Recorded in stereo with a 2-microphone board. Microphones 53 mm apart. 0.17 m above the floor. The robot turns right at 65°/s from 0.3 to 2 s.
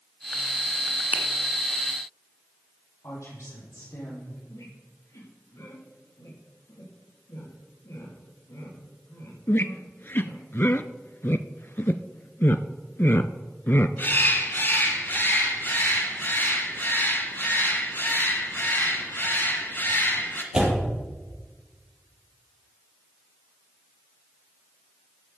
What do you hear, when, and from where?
1.1 s a finger snap: 40° right (ahead or behind), 1.7 m
3.0 s a woman speaking: 70° left (ahead or behind), 6 m
4.5 s a squeak: 85° left, 6.5 m
9.5 s a squeak: 45° left (ahead or behind), 0.6 m
14.0 s a bird: 40° left (ahead or behind), 1.7 m
20.5 s a door slam: 15° right (ahead or behind), 4.5 m